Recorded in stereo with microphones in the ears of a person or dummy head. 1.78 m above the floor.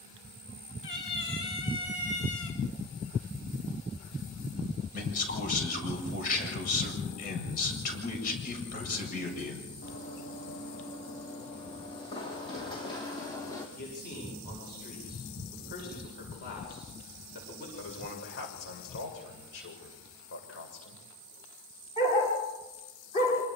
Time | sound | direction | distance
0.8 | a cat meowing | 45° left (ahead or behind) | 5 m
4.9 | a man speaking | 50° left (ahead or behind) | 8 m
9.8 | running footsteps | 45° left (ahead or behind) | 5 m
13.8 | a man speaking | 60° left (ahead or behind) | 8 m
17.8 | a man speaking | 85° left | 8 m
22.0 | a dog barking | 45° left (ahead or behind) | 6.5 m